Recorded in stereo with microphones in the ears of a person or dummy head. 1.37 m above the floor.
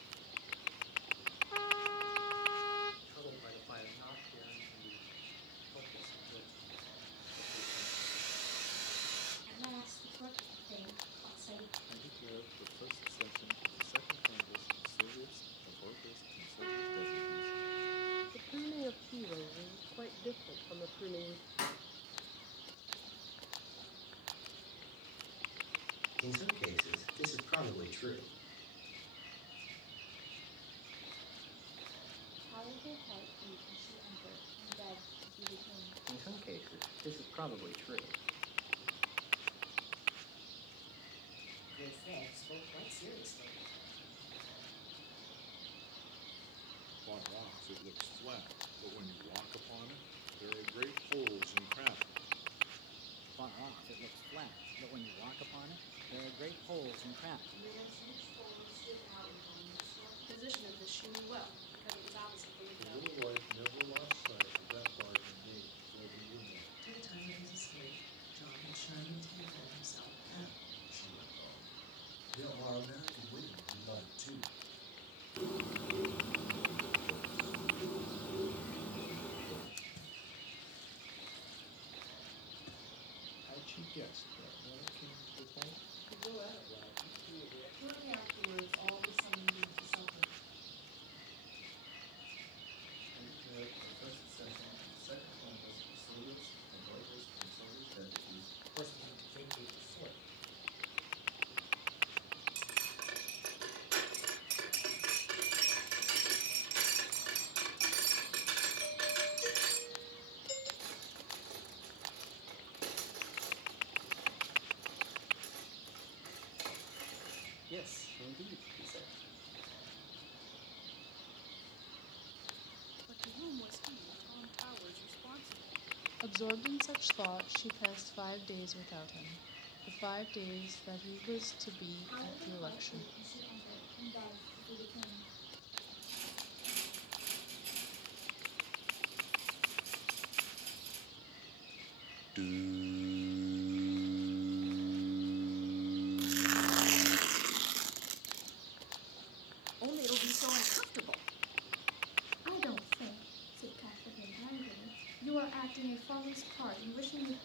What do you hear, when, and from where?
1.5 s a trumpet: 20° left (ahead or behind), 0.9 m
3.0 s a man speaking: 85° left, 2 m
7.2 s a hair dryer: 70° right (ahead or behind), 8 m
9.5 s a woman speaking: 45° right (ahead or behind), 7 m
11.9 s a man speaking: 55° left (ahead or behind), 0.6 m
16.6 s a trumpet: 35° right (ahead or behind), 2.0 m
18.3 s a woman speaking: 10° left (ahead or behind), 0.6 m
21.6 s a pop: 50° left (ahead or behind), 1.7 m
26.2 s a man speaking: 65° left (ahead or behind), 6 m
32.5 s a woman speaking: 20° right (ahead or behind), 1.3 m
36.1 s a man speaking: 5° right (ahead or behind), 1.2 m
41.7 s a woman speaking: 50° left (ahead or behind), 2 m
47.1 s a man speaking: 50° right (ahead or behind), 1.1 m
53.4 s a man speaking: 45° right (ahead or behind), 0.5 m
57.5 s a woman speaking: 65° right (ahead or behind), 4.5 m
60.2 s a woman speaking: 55° right (ahead or behind), 3.5 m
62.8 s a man speaking: 75° right (ahead or behind), 1.4 m
66.8 s a woman speaking: 90° left, 4.5 m
70.2 s a man speaking: 80° left, 5 m
75.4 s a bird: 10° left (ahead or behind), 3 m
79.8 s a splash: 70° left (ahead or behind), 0.9 m
83.5 s a man speaking: 45° left (ahead or behind), 1.4 m
86.0 s a man speaking: 45° left (ahead or behind), 5 m
87.8 s a woman speaking: 75° right (ahead or behind), 3.5 m
93.1 s a man speaking: 65° right (ahead or behind), 7 m
98.8 s a man speaking: 60° left (ahead or behind), 3.5 m
102.5 s cutlery clinking: 80° right, 3.5 m
108.8 s a doorbell: 25° left (ahead or behind), 3.5 m
110.8 s a drawer: 65° right (ahead or behind), 2 m
117.7 s a man speaking: 25° right (ahead or behind), 0.9 m
123.1 s a woman speaking: 80° right, 0.9 m
126.2 s a woman speaking: 25° left (ahead or behind), 0.6 m
132.0 s a woman speaking: 70° left (ahead or behind), 4 m
136.0 s a rattle: 30° right (ahead or behind), 1.1 m
142.3 s singing: 40° right (ahead or behind), 0.6 m
146.2 s tearing paper: 65° right (ahead or behind), 0.6 m
149.8 s a woman speaking: 70° right (ahead or behind), 0.9 m
152.4 s a woman speaking: 80° left, 2 m